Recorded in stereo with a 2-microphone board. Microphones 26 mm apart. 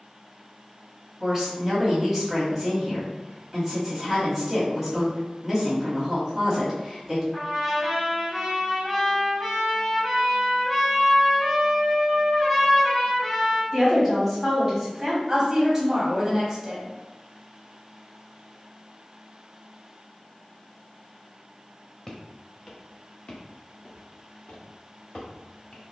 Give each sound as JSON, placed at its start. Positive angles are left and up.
{"t": 1.2, "sound": "a woman speaking", "side_deg": -15, "distance_m": 1.4}
{"t": 7.3, "sound": "a trumpet", "side_deg": 5, "distance_m": 1.0}
{"t": 13.7, "sound": "a woman speaking", "side_deg": 10, "distance_m": 1.3}
{"t": 15.3, "sound": "a woman speaking", "side_deg": -25, "distance_m": 1.0}
{"t": 22.1, "sound": "footsteps", "side_deg": 15, "distance_m": 1.0}